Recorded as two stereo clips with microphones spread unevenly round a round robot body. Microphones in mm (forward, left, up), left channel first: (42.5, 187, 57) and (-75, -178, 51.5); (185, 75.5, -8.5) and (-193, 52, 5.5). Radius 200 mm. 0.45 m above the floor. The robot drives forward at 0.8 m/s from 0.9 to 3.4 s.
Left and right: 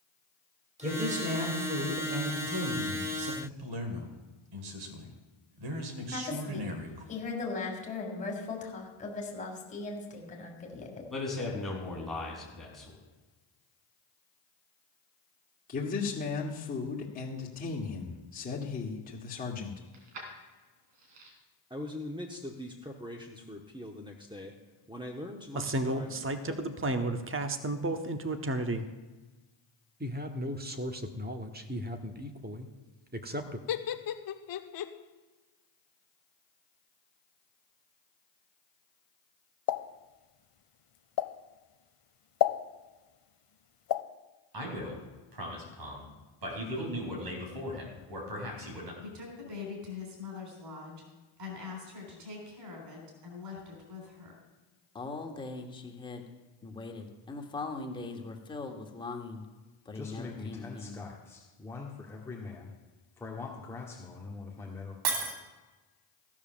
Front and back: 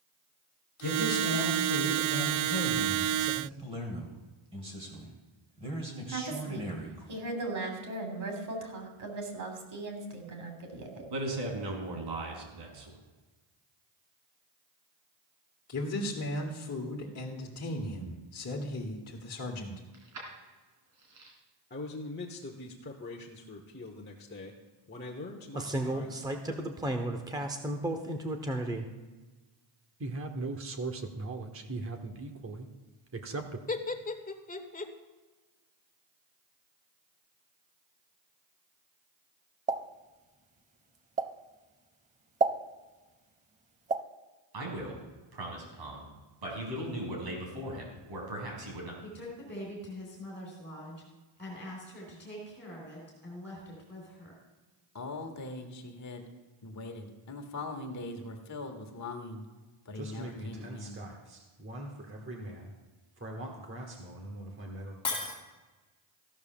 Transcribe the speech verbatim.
Give this man food and kill him. Said in Palermo, in Sicily, there is an Have a seat. extraordinary. He heard the laughter and mirthful talk of Veslovsky and Stepan Arkadyevitch. Let us have no more lies of that sort. Give this man food and detain him, said he to the sergeant. I was in the midst of these preparations for appeal the next day when I learned to... A single, slight tip of the plane would have cast them both into eternity. He had no source of knowledge he hadn't equally acceptable. I will, promised Palm, but he little knew what lay before him, or perhaps he would not. He took the baby to his mother's lodge and asked her to take care of it and left it with her. All day she hid and waited, and the following days were filled with longing. But just make me ten scythes, one for every man, for I want the grass mown in one of my meadows.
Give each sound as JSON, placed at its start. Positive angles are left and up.
{"t": 0.8, "sound": "a man speaking", "azimuth_deg": -35, "distance_m": 3.0}
{"t": 3.4, "sound": "a man speaking", "azimuth_deg": -100, "distance_m": 2.0}
{"t": 6.1, "sound": "a woman speaking", "azimuth_deg": 145, "distance_m": 3.0}
{"t": 11.1, "sound": "a man speaking", "azimuth_deg": 160, "distance_m": 4.0}
{"t": 15.7, "sound": "a man speaking", "azimuth_deg": 15, "distance_m": 1.7}
{"t": 19.9, "sound": "keys jangling", "azimuth_deg": -125, "distance_m": 3.0}
{"t": 21.7, "sound": "a man speaking", "azimuth_deg": -40, "distance_m": 1.0}
{"t": 25.6, "sound": "a man speaking", "azimuth_deg": -100, "distance_m": 0.8}
{"t": 30.0, "sound": "a man speaking", "azimuth_deg": -150, "distance_m": 1.1}
{"t": 33.7, "sound": "laughter", "azimuth_deg": 65, "distance_m": 1.2}
{"t": 39.7, "sound": "a pop", "azimuth_deg": 110, "distance_m": 0.7}
{"t": 44.5, "sound": "a man speaking", "azimuth_deg": -140, "distance_m": 4.0}
{"t": 49.0, "sound": "a woman speaking", "azimuth_deg": -80, "distance_m": 3.5}
{"t": 55.0, "sound": "a man speaking", "azimuth_deg": 0, "distance_m": 1.5}
{"t": 60.0, "sound": "a man speaking", "azimuth_deg": 150, "distance_m": 1.6}
{"t": 65.0, "sound": "breaking glass", "azimuth_deg": -75, "distance_m": 2.0}